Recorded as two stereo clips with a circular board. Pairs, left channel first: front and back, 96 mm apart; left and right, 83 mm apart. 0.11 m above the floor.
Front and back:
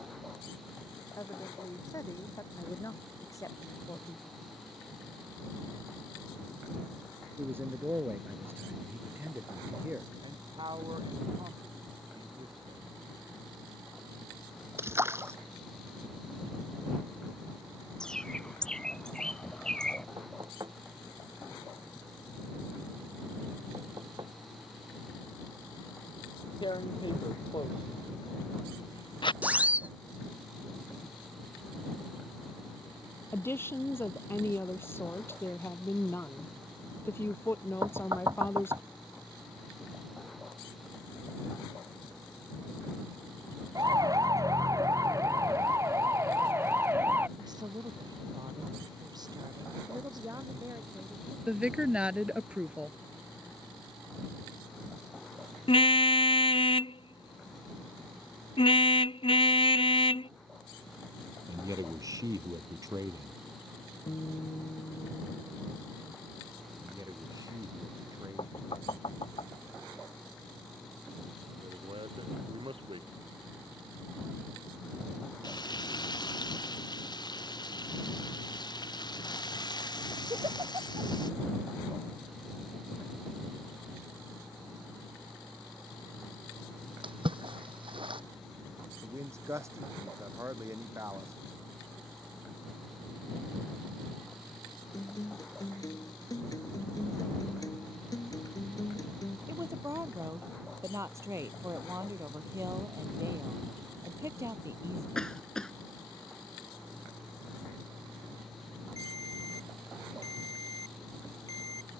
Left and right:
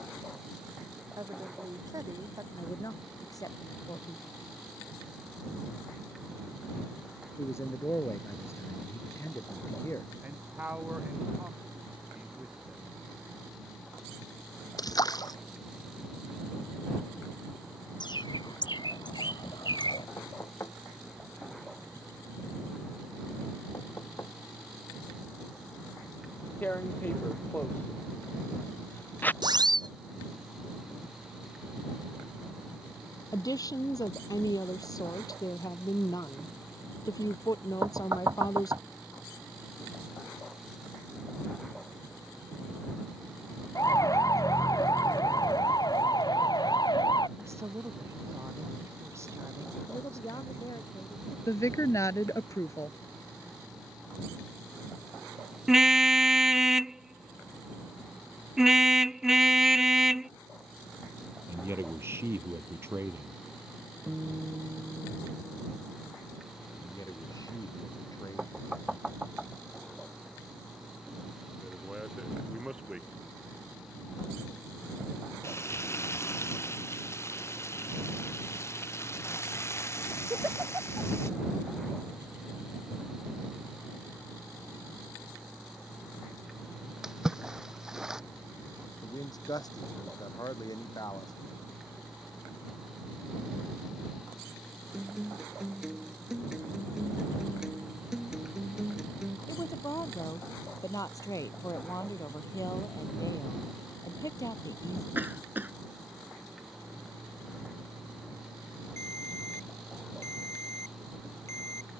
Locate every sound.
1.2 s a woman speaking: 50° right
2.5 s a woman speaking: 50° left
7.4 s a man speaking: 125° left
10.2 s a man speaking: 160° right
14.8 s a splash: 120° left
18.0 s a bird: 80° left
20.2 s knocking: 140° left
26.6 s tearing paper: 25° left
29.4 s a siren: 105° right
33.3 s a woman speaking: 60° left
37.8 s knocking: 135° right
43.8 s a siren: 135° left; by 47.3 s 115° left
47.4 s a woman speaking: 140° right
49.9 s a woman speaking: 120° left
51.5 s a woman speaking: 105° left
55.7 s a car horn: 5° right
61.5 s a man speaking: 140° right
64.1 s a guitar: 20° right
66.8 s a man speaking: 130° left
68.4 s knocking: 10° right
71.6 s a man speaking: 170° right
75.4 s frying: 35° left
80.3 s a giggle: 150° right
87.0 s a splash: 170° right
89.0 s a man speaking: 120° left
94.9 s a guitar: 10° right
99.5 s a woman speaking: 125° left
105.2 s a cough: 70° right
109.0 s a ringtone: 40° left